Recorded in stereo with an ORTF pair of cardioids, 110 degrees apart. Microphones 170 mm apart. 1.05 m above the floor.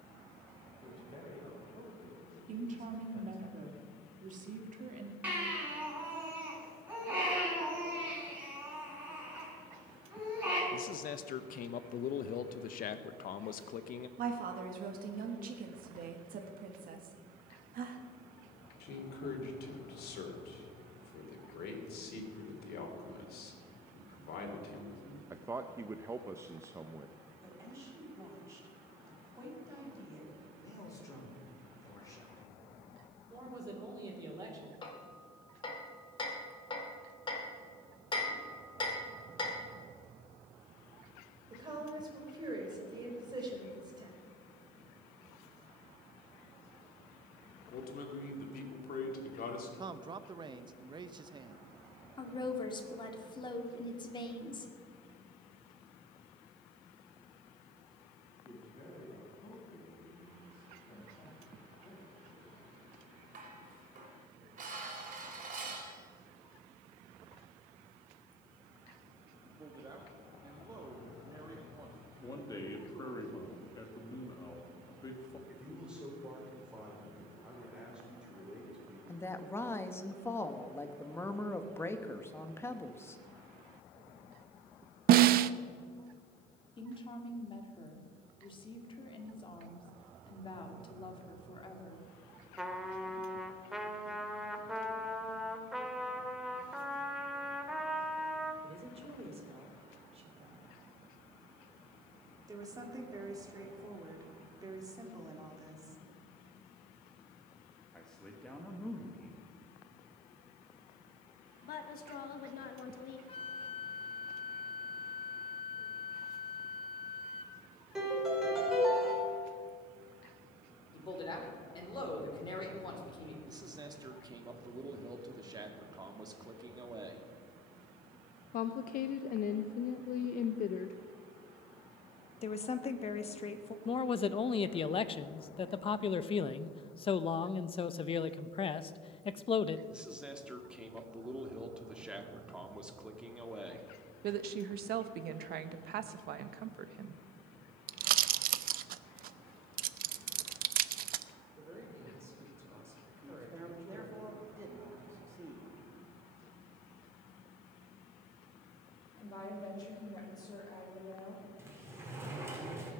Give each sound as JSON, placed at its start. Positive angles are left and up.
{"t": 0.8, "sound": "a man speaking", "azimuth_deg": 30, "distance_m": 5.5}
{"t": 2.5, "sound": "a woman speaking", "azimuth_deg": -50, "distance_m": 2.5}
{"t": 5.2, "sound": "a baby crying", "azimuth_deg": -10, "distance_m": 6.0}
{"t": 10.7, "sound": "a man speaking", "azimuth_deg": 60, "distance_m": 0.7}
{"t": 14.2, "sound": "a woman speaking", "azimuth_deg": -60, "distance_m": 1.7}
{"t": 18.8, "sound": "a man speaking", "azimuth_deg": 70, "distance_m": 3.0}
{"t": 25.3, "sound": "a man speaking", "azimuth_deg": -15, "distance_m": 0.6}
{"t": 27.4, "sound": "a woman speaking", "azimuth_deg": -15, "distance_m": 5.5}
{"t": 30.5, "sound": "a man speaking", "azimuth_deg": 20, "distance_m": 4.5}
{"t": 33.3, "sound": "a man speaking", "azimuth_deg": -20, "distance_m": 4.0}
{"t": 34.8, "sound": "hammering", "azimuth_deg": 30, "distance_m": 2.5}
{"t": 41.5, "sound": "a woman speaking", "azimuth_deg": -25, "distance_m": 4.0}
{"t": 47.7, "sound": "a man speaking", "azimuth_deg": 60, "distance_m": 2.5}
{"t": 49.8, "sound": "a man speaking", "azimuth_deg": -25, "distance_m": 0.7}
{"t": 52.2, "sound": "a woman speaking", "azimuth_deg": 25, "distance_m": 2.0}
{"t": 58.4, "sound": "a man speaking", "azimuth_deg": 35, "distance_m": 5.5}
{"t": 63.3, "sound": "dishes clattering", "azimuth_deg": -50, "distance_m": 3.5}
{"t": 69.4, "sound": "a man speaking", "azimuth_deg": -20, "distance_m": 1.8}
{"t": 72.2, "sound": "a man speaking", "azimuth_deg": 20, "distance_m": 2.5}
{"t": 75.5, "sound": "a man speaking", "azimuth_deg": -5, "distance_m": 4.5}
{"t": 79.1, "sound": "a woman speaking", "azimuth_deg": 15, "distance_m": 1.2}
{"t": 85.1, "sound": "a snare drum", "azimuth_deg": -65, "distance_m": 0.5}
{"t": 86.8, "sound": "a woman speaking", "azimuth_deg": 30, "distance_m": 2.0}
{"t": 92.6, "sound": "a trumpet", "azimuth_deg": -5, "distance_m": 1.5}
{"t": 98.6, "sound": "a woman speaking", "azimuth_deg": -35, "distance_m": 3.0}
{"t": 102.5, "sound": "a woman speaking", "azimuth_deg": -20, "distance_m": 2.5}
{"t": 107.9, "sound": "a man speaking", "azimuth_deg": 5, "distance_m": 1.4}
{"t": 111.6, "sound": "a woman speaking", "azimuth_deg": 65, "distance_m": 1.3}
{"t": 113.3, "sound": "a flute", "azimuth_deg": 35, "distance_m": 1.6}
{"t": 118.0, "sound": "a piano", "azimuth_deg": -5, "distance_m": 5.0}
{"t": 120.9, "sound": "a man speaking", "azimuth_deg": 25, "distance_m": 3.5}
{"t": 123.4, "sound": "a man speaking", "azimuth_deg": -25, "distance_m": 2.0}
{"t": 128.5, "sound": "a woman speaking", "azimuth_deg": 60, "distance_m": 0.7}
{"t": 132.4, "sound": "a woman speaking", "azimuth_deg": 40, "distance_m": 1.2}
{"t": 133.8, "sound": "a man speaking", "azimuth_deg": 35, "distance_m": 0.7}
{"t": 139.9, "sound": "a man speaking", "azimuth_deg": -5, "distance_m": 1.8}
{"t": 144.2, "sound": "a woman speaking", "azimuth_deg": -70, "distance_m": 1.0}
{"t": 147.9, "sound": "a pop", "azimuth_deg": -60, "distance_m": 0.5}
{"t": 151.6, "sound": "a man speaking", "azimuth_deg": -15, "distance_m": 4.0}
{"t": 153.2, "sound": "a man speaking", "azimuth_deg": -15, "distance_m": 2.5}
{"t": 159.2, "sound": "a woman speaking", "azimuth_deg": 25, "distance_m": 5.0}
{"t": 161.6, "sound": "a sliding door", "azimuth_deg": -15, "distance_m": 3.0}